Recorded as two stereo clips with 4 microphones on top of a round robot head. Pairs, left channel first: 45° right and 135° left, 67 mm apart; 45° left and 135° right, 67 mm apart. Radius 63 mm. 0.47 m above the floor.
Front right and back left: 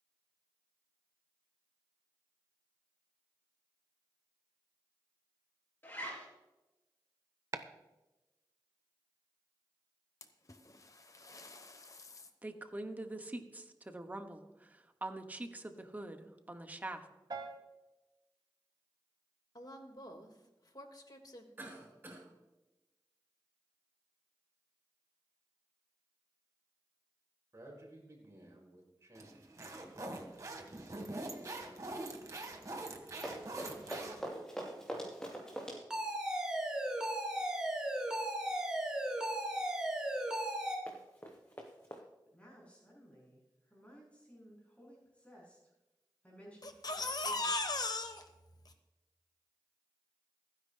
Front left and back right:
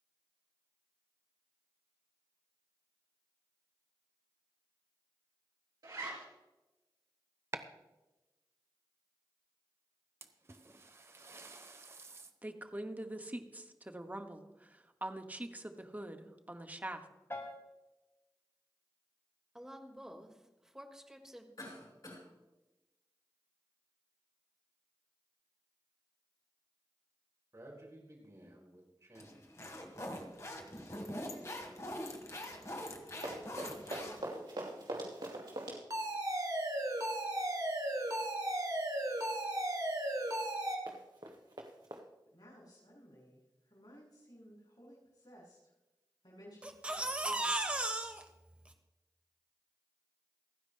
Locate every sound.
5.8 s a zipper: 105° right, 3 m
7.5 s chopping: 175° left, 0.8 m
10.2 s a splash: 85° right, 0.9 m
12.4 s a woman speaking: straight behind, 1.2 m
17.3 s a piano: 105° left, 1.2 m
19.6 s a woman speaking: 55° right, 1.6 m
21.6 s a cough: 75° left, 7 m
27.5 s a man speaking: straight behind, 5 m
29.1 s a zipper: 95° left, 1.5 m
33.2 s running footsteps: 125° right, 6 m; by 35.8 s 120° right, 4 m
35.9 s a fire alarm: 145° right, 3 m
40.9 s running footsteps: 110° right, 2.5 m; by 42.0 s 100° right, 1.7 m
42.3 s a woman speaking: 30° left, 6.5 m
46.6 s a baby crying: 65° right, 1.1 m